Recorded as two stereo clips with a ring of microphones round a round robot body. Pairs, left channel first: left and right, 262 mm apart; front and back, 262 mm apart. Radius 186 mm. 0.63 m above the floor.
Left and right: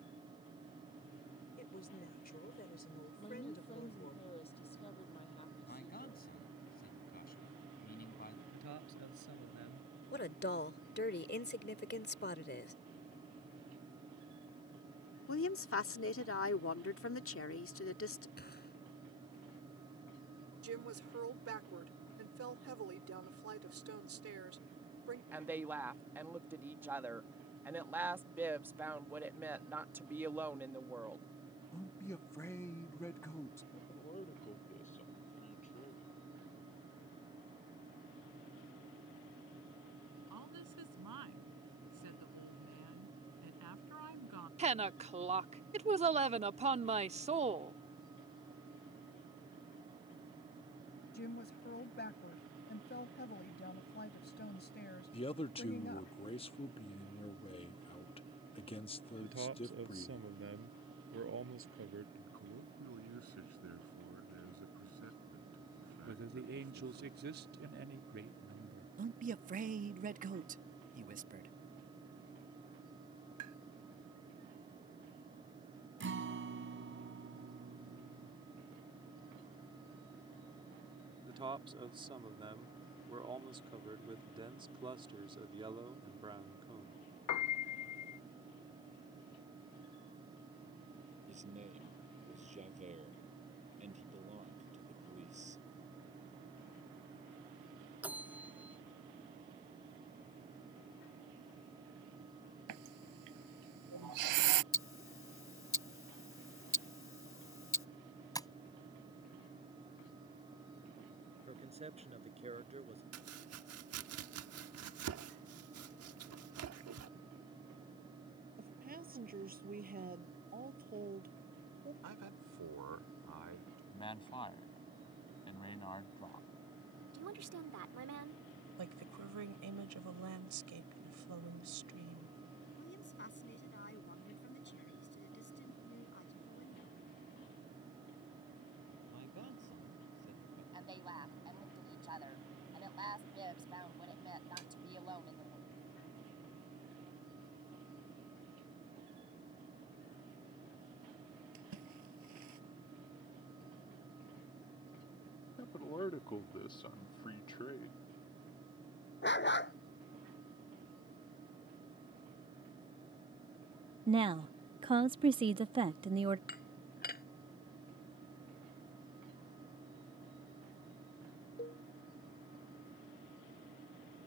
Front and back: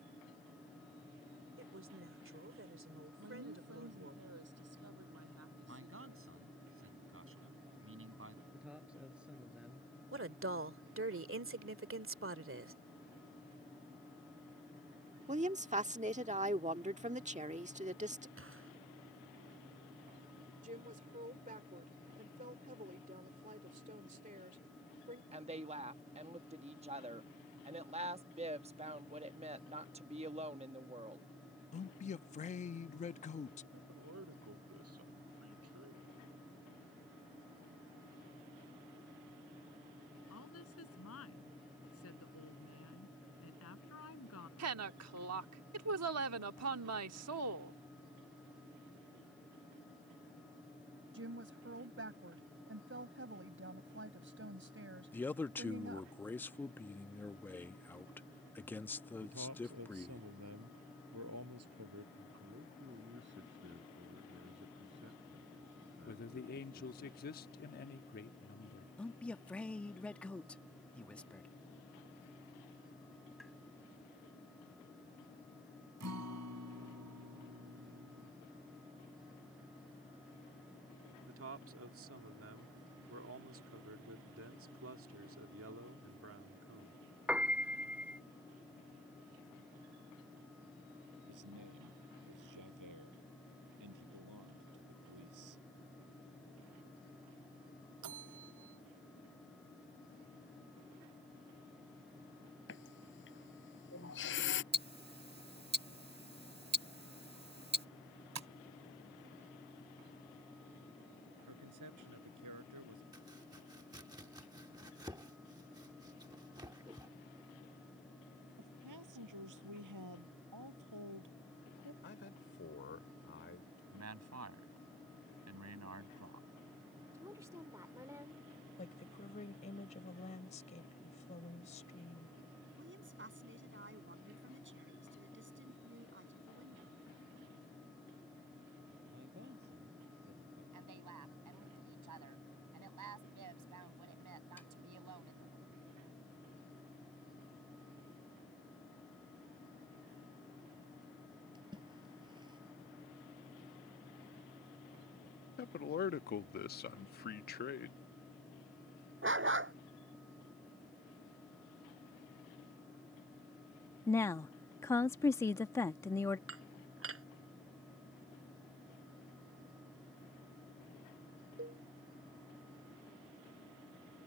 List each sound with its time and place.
1.6 s a woman speaking: 145° left
3.2 s a woman speaking: 160° left
5.6 s a man speaking: 145° left
8.5 s a man speaking: 95° right
10.1 s a woman speaking: 140° left
15.3 s a woman speaking: 120° left
18.4 s a gunshot: 145° left
20.6 s a woman speaking: 115° right
25.3 s a woman speaking: 160° right
31.7 s a man speaking: 20° left
33.7 s a man speaking: 150° left
40.3 s a woman speaking: 55° right
44.6 s a woman speaking: 155° right
51.1 s a woman speaking: 140° left
55.1 s a man speaking: 70° left
59.2 s a man speaking: 125° right
62.1 s a man speaking: 120° right
66.0 s a man speaking: 45° right
69.0 s a man speaking: 80° right
73.4 s tapping: 90° right
76.0 s a guitar: 135° right
81.2 s a man speaking: 160° right
87.3 s a piano: 95° left
91.3 s a man speaking: 155° right
98.0 s a bell: 175° right
102.7 s a running tap: 60° right
104.7 s ticking: 130° left
108.3 s tapping: 165° left
111.5 s a man speaking: 155° right
113.1 s chopping: 105° right
118.6 s a woman speaking: 145° right
122.0 s a man speaking: 60° right
123.9 s a man speaking: 160° left
127.1 s a woman speaking: 100° right
128.8 s a woman speaking: 70° right
132.8 s a woman speaking: 135° left
139.1 s a man speaking: 115° right
140.7 s a woman speaking: 165° right
144.6 s a snare drum: 85° right
151.6 s a splash: 100° right
155.6 s a man speaking: 25° left
159.2 s a dog barking: 140° left
164.1 s a woman speaking: 60° right
166.5 s dishes clattering: 145° left
171.6 s a cowbell: 140° left